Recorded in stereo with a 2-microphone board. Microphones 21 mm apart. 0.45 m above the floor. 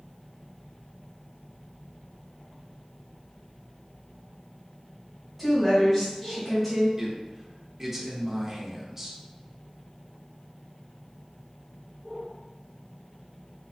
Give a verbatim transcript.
Two letters, she continued. It, it's in my hands.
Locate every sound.
5.4 s a woman speaking: 5° left (ahead or behind), 1.5 m
7.0 s a man speaking: 15° right (ahead or behind), 0.8 m